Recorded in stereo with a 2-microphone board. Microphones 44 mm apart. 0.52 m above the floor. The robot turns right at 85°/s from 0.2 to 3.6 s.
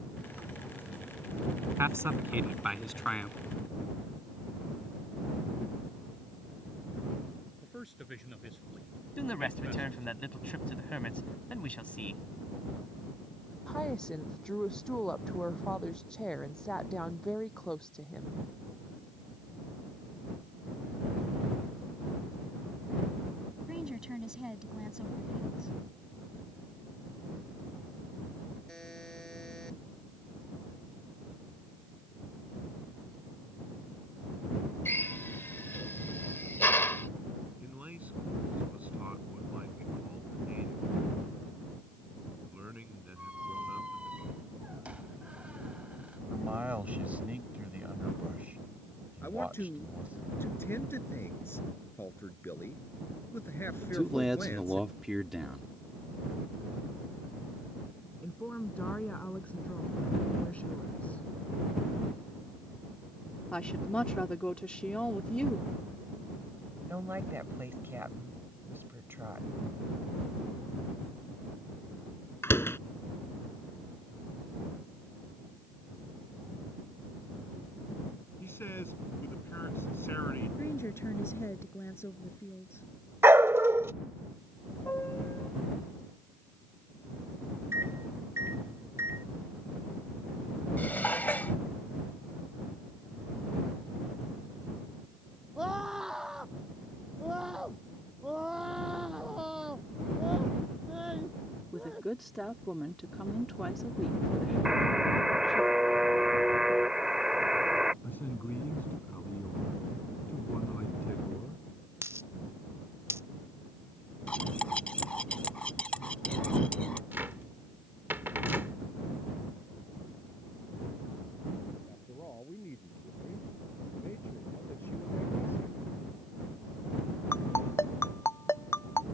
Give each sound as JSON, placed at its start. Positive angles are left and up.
{"t": 1.8, "sound": "a man speaking", "azimuth_deg": -95}
{"t": 7.6, "sound": "a man speaking", "side_deg": -5}
{"t": 9.2, "sound": "a man speaking", "side_deg": 30}
{"t": 13.7, "sound": "a woman speaking", "side_deg": 15}
{"t": 23.7, "sound": "a woman speaking", "side_deg": -15}
{"t": 28.7, "sound": "a buzzer", "side_deg": 15}
{"t": 34.9, "sound": "a drill", "side_deg": 60}
{"t": 37.6, "sound": "a man speaking", "side_deg": -40}
{"t": 43.2, "sound": "a squeak", "side_deg": -30}
{"t": 46.3, "sound": "a man speaking", "side_deg": -35}
{"t": 49.2, "sound": "a man speaking", "side_deg": 70}
{"t": 53.8, "sound": "a man speaking", "side_deg": -10}
{"t": 58.2, "sound": "a woman speaking", "side_deg": 35}
{"t": 63.5, "sound": "a woman speaking", "side_deg": 25}
{"t": 66.9, "sound": "a woman speaking", "side_deg": -60}
{"t": 72.4, "sound": "a door slam", "side_deg": 70}
{"t": 78.4, "sound": "a man speaking", "side_deg": 65}
{"t": 80.6, "sound": "a woman speaking", "side_deg": 85}
{"t": 83.2, "sound": "a dog barking", "side_deg": -75}
{"t": 84.8, "sound": "a piano", "side_deg": 60}
{"t": 87.7, "sound": "a microwave", "side_deg": -80}
{"t": 90.8, "sound": "dishes clattering", "side_deg": 45}
{"t": 95.6, "sound": "a scream", "side_deg": -15}
{"t": 101.7, "sound": "a woman speaking", "side_deg": 0}
{"t": 104.7, "sound": "a buzzer", "side_deg": -15}
{"t": 108.0, "sound": "a man speaking", "side_deg": 50}
{"t": 112.0, "sound": "a dropped coin", "side_deg": -75}
{"t": 114.3, "sound": "cutlery clinking", "side_deg": 30}
{"t": 117.1, "sound": "a cupboard door", "side_deg": -55}
{"t": 121.9, "sound": "a man speaking", "side_deg": 60}
{"t": 127.3, "sound": "a ringtone", "side_deg": 80}